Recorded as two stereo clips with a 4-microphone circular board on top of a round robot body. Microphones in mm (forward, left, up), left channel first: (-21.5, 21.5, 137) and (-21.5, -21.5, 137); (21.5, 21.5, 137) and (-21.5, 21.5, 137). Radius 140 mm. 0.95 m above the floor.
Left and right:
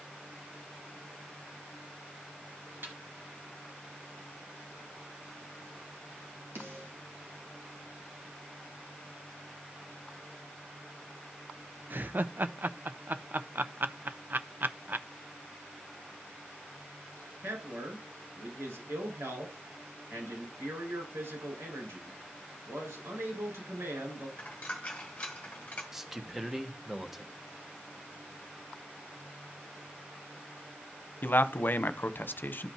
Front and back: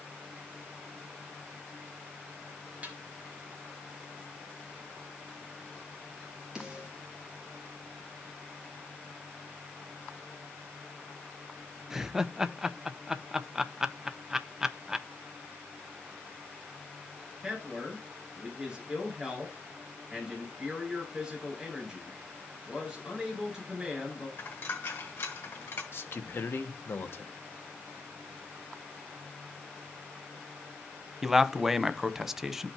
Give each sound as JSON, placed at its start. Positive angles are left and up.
{"t": 2.8, "sound": "a snare drum", "azimuth_deg": -125, "distance_m": 2.5}
{"t": 6.5, "sound": "a snare drum", "azimuth_deg": -105, "distance_m": 3.0}
{"t": 11.9, "sound": "laughter", "azimuth_deg": -105, "distance_m": 1.0}
{"t": 17.4, "sound": "a man speaking", "azimuth_deg": -105, "distance_m": 7.0}
{"t": 24.4, "sound": "a dropped coin", "azimuth_deg": 25, "distance_m": 1.6}
{"t": 25.9, "sound": "a man speaking", "azimuth_deg": -5, "distance_m": 1.5}
{"t": 31.2, "sound": "a man speaking", "azimuth_deg": 100, "distance_m": 1.1}